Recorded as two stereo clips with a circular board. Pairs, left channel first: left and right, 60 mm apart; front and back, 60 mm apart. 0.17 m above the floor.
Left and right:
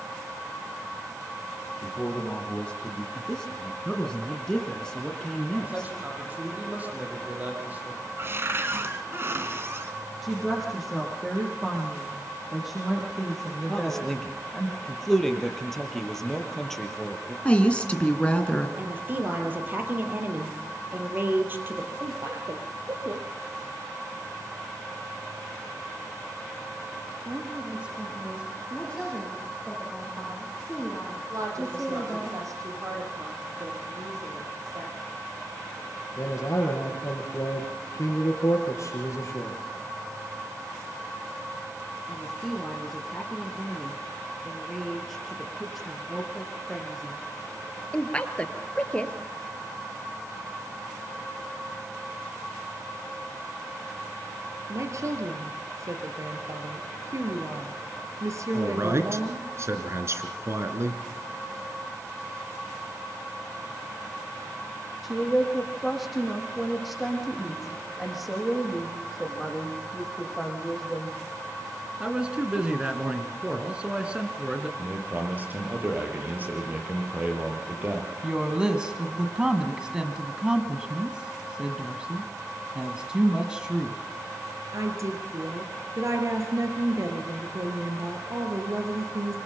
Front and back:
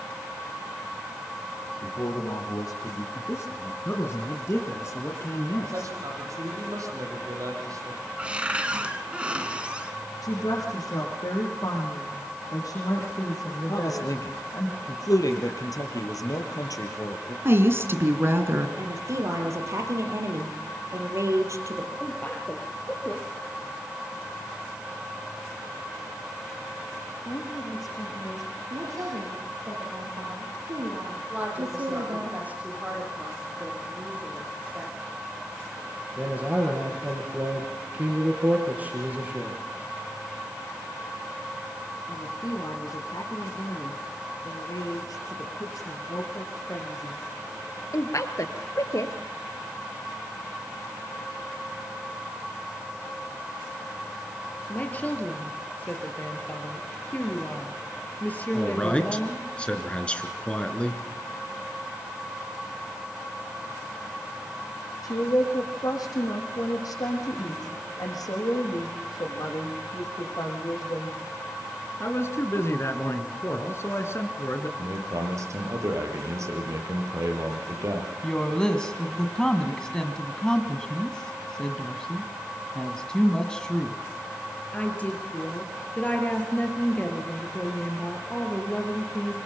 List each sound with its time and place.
1.8 s a man speaking: 15° left, 4.5 m
3.1 s a man speaking: 15° left, 2.5 m
5.7 s a man speaking: 155° right, 8.5 m
8.2 s a cupboard door: 115° right, 2 m
10.2 s a woman speaking: 10° right, 6 m
13.7 s a man speaking: 5° left, 3.5 m
17.4 s a woman speaking: 155° left, 2.5 m
18.8 s a woman speaking: 145° right, 5 m
22.0 s a woman speaking: 60° right, 4 m
27.2 s a woman speaking: 20° right, 8 m
28.7 s a woman speaking: 170° left, 9.5 m
31.3 s a woman speaking: 115° right, 8.5 m
36.2 s a man speaking: 120° left, 5 m
42.1 s a woman speaking: straight ahead, 3.5 m
47.9 s a woman speaking: 20° left, 2.5 m
54.7 s a woman speaking: 60° right, 4 m
58.5 s a man speaking: 65° right, 2.5 m
65.0 s a woman speaking: straight ahead, 6.5 m
72.0 s a man speaking: 20° right, 2.5 m
74.8 s a man speaking: 150° right, 5 m
78.2 s a woman speaking: 50° right, 1.7 m
84.7 s a woman speaking: 65° right, 4 m